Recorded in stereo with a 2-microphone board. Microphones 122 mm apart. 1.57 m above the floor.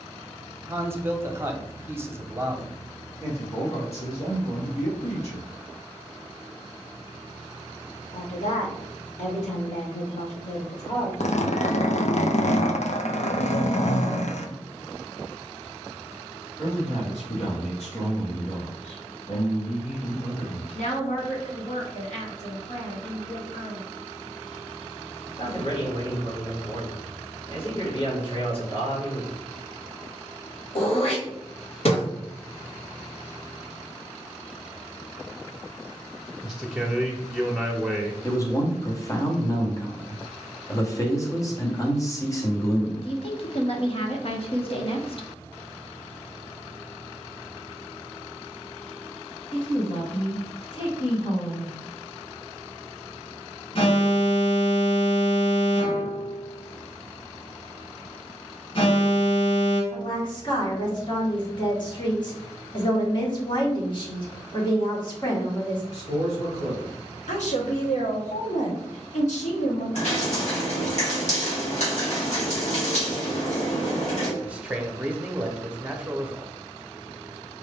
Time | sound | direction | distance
0.7 | a man speaking | 20° right (ahead or behind) | 0.7 m
3.2 | a man speaking | 60° left (ahead or behind) | 2 m
8.1 | a woman speaking | 85° left | 1.6 m
11.2 | a zipper | 70° left (ahead or behind) | 0.5 m
16.6 | a man speaking | 65° left (ahead or behind) | 1.9 m
20.7 | a woman speaking | 75° left (ahead or behind) | 1.7 m
25.3 | a man speaking | 50° left (ahead or behind) | 2.5 m
30.8 | throat clearing | 60° left (ahead or behind) | 1.2 m
36.4 | a man speaking | 5° right (ahead or behind) | 0.6 m
38.2 | a man speaking | 25° left (ahead or behind) | 1.2 m
43.0 | a woman speaking | 50° left (ahead or behind) | 0.9 m
49.5 | a woman speaking | 45° left (ahead or behind) | 1.4 m
53.8 | an alarm | 45° left (ahead or behind) | 1.1 m
59.9 | a woman speaking | 40° left (ahead or behind) | 1.6 m
65.9 | a man speaking | 55° left (ahead or behind) | 2.5 m
67.3 | a woman speaking | 75° left (ahead or behind) | 1.5 m
70.0 | dripping | 70° left (ahead or behind) | 2.5 m
74.4 | a man speaking | 10° right (ahead or behind) | 0.7 m